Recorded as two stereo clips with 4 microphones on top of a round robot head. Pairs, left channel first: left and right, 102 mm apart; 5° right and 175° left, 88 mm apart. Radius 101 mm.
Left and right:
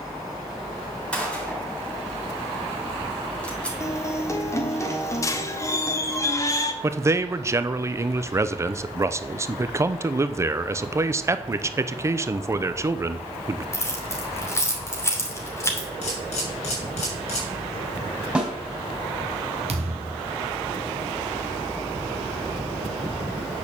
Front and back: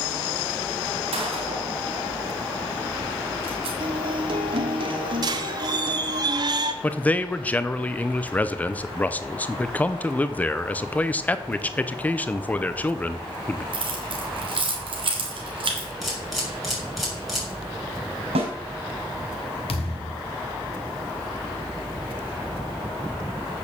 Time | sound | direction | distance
1.1 | a gunshot | 170° left | 3 m
3.8 | a guitar | 150° left | 1.5 m
5.2 | a squeak | 145° left | 0.7 m
6.8 | a man speaking | 60° right | 0.8 m
13.7 | keys jangling | 155° left | 2.5 m
16.0 | a camera shutter | 85° left | 6.5 m
18.4 | a snare drum | 175° right | 3.5 m
19.7 | a thud | 45° right | 0.5 m